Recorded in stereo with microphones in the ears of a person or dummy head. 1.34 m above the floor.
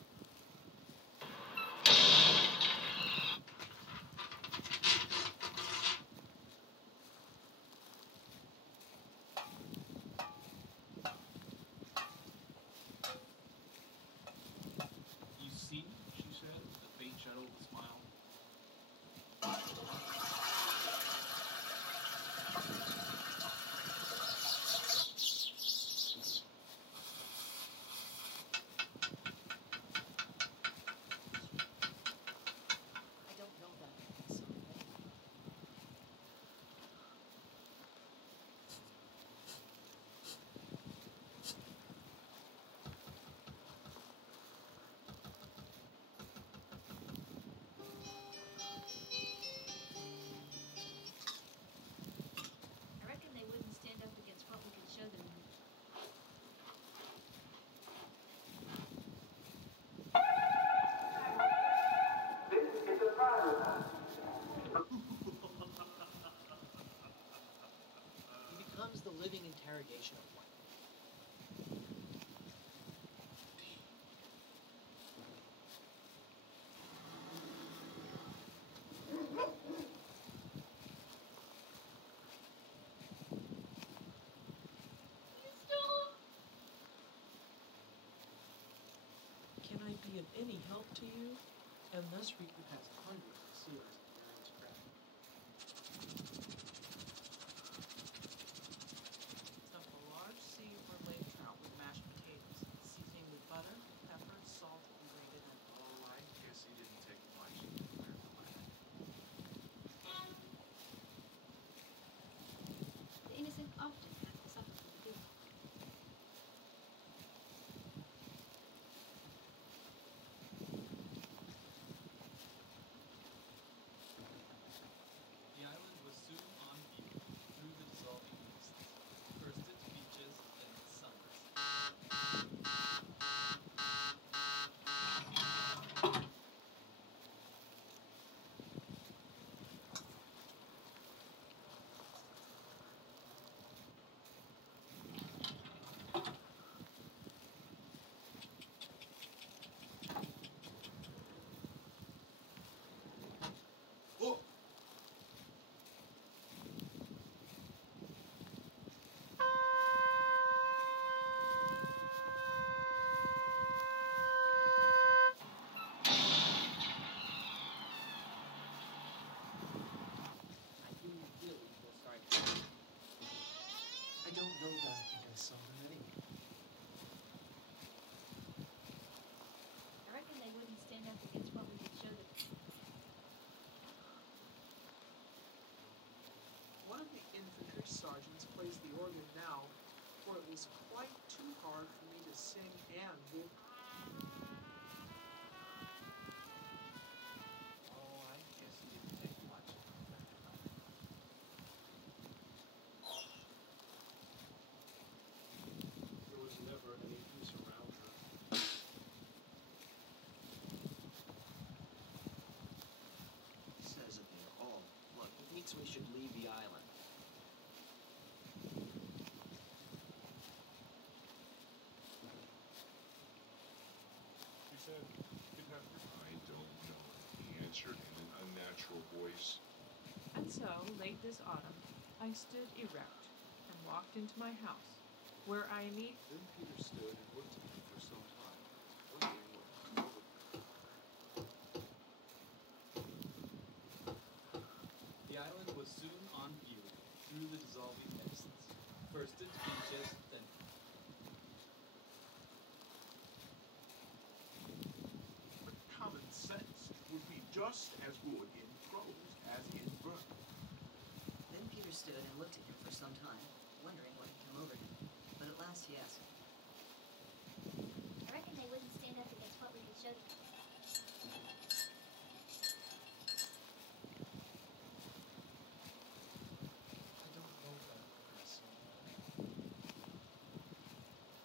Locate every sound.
1.2 s a door slam: 5° left (ahead or behind), 0.7 m
3.5 s tearing paper: 50° left (ahead or behind), 1.0 m
9.4 s tapping: 20° right (ahead or behind), 0.6 m
15.4 s a man speaking: 35° right (ahead or behind), 1.4 m
19.4 s a toilet flushing: 20° left (ahead or behind), 0.9 m
24.0 s a bird: 10° left (ahead or behind), 0.9 m
26.6 s crumpling: 50° right (ahead or behind), 1.6 m
28.5 s ticking: 80° right, 1.0 m
33.3 s a man speaking: 5° left (ahead or behind), 0.8 m
38.6 s chopping: 35° left (ahead or behind), 1.1 m
42.9 s tapping: 20° right (ahead or behind), 0.9 m
47.8 s a guitar: 45° right (ahead or behind), 1.2 m
51.2 s chewing: 50° right (ahead or behind), 0.6 m
53.0 s a woman speaking: 60° right (ahead or behind), 1.2 m
55.5 s a drawer: 40° right (ahead or behind), 1.4 m
60.1 s a fire alarm: 30° left (ahead or behind), 1.0 m
64.9 s laughter: 65° right (ahead or behind), 0.5 m
68.5 s a man speaking: 30° left (ahead or behind), 0.8 m
73.6 s whispering: 60° right (ahead or behind), 1.3 m
76.8 s a sliding door: 50° right (ahead or behind), 0.7 m
78.9 s a dog barking: 30° left (ahead or behind), 1.1 m
85.3 s crying: 20° right (ahead or behind), 1.6 m
89.6 s a woman speaking: 75° left (ahead or behind), 0.8 m
92.6 s a man speaking: 55° right (ahead or behind), 0.8 m
95.6 s typing on a keyboard: 50° right (ahead or behind), 0.6 m
99.7 s a woman speaking: 80° right, 0.7 m
105.7 s a man speaking: 70° right (ahead or behind), 1.1 m
110.0 s a violin: 30° left (ahead or behind), 0.7 m
113.2 s a woman speaking: 50° left (ahead or behind), 0.8 m
119.2 s tapping: 25° right (ahead or behind), 1.2 m
125.5 s a man speaking: 60° right (ahead or behind), 1.2 m
131.6 s an alarm: 10° left (ahead or behind), 1.1 m
135.0 s a drawer: 35° left (ahead or behind), 0.8 m
139.7 s a splash: 30° right (ahead or behind), 0.7 m
145.1 s a drawer: 35° right (ahead or behind), 0.5 m
148.4 s ticking: 40° left (ahead or behind), 1.3 m
150.1 s a sliding door: 55° right (ahead or behind), 1.3 m
154.2 s a shout: 50° right (ahead or behind), 1.0 m
159.4 s a trumpet: 70° right (ahead or behind), 0.5 m
165.4 s a door slam: 35° right (ahead or behind), 1.4 m
170.8 s a man speaking: 55° right (ahead or behind), 0.8 m
172.3 s a door slam: 65° right (ahead or behind), 0.8 m
174.2 s a man speaking: 60° right (ahead or behind), 0.8 m
180.1 s a woman speaking: 35° right (ahead or behind), 0.7 m
182.3 s keys jangling: 25° right (ahead or behind), 0.9 m
186.8 s a woman speaking: 70° right (ahead or behind), 0.9 m
193.6 s a trumpet: 80° right, 0.8 m
197.9 s a man speaking: 25° right (ahead or behind), 1.1 m
203.0 s a piano: 30° left (ahead or behind), 1.3 m
206.3 s a man speaking: 45° right (ahead or behind), 1.2 m
208.5 s a snare drum: 50° left (ahead or behind), 0.6 m
213.8 s a man speaking: 75° right (ahead or behind), 0.8 m
215.4 s a man speaking: 65° left (ahead or behind), 0.8 m
224.7 s a man speaking: 50° right (ahead or behind), 0.7 m
226.1 s a man speaking: 60° right (ahead or behind), 1.2 m
230.3 s a woman speaking: 55° left (ahead or behind), 0.5 m
236.2 s a man speaking: 40° left (ahead or behind), 0.7 m
239.2 s chopping: 50° right (ahead or behind), 0.6 m
240.5 s a thud: 5° right (ahead or behind), 1.2 m
245.3 s a man speaking: 20° right (ahead or behind), 1.0 m
249.4 s dishes clattering: 30° left (ahead or behind), 0.8 m
255.7 s a man speaking: 80° right, 0.8 m
261.5 s a man speaking: 55° right (ahead or behind), 1.2 m
268.3 s a woman speaking: 55° right (ahead or behind), 1.2 m
270.3 s cutlery clinking: 35° left (ahead or behind), 1.3 m
277.2 s a man speaking: 40° right (ahead or behind), 1.3 m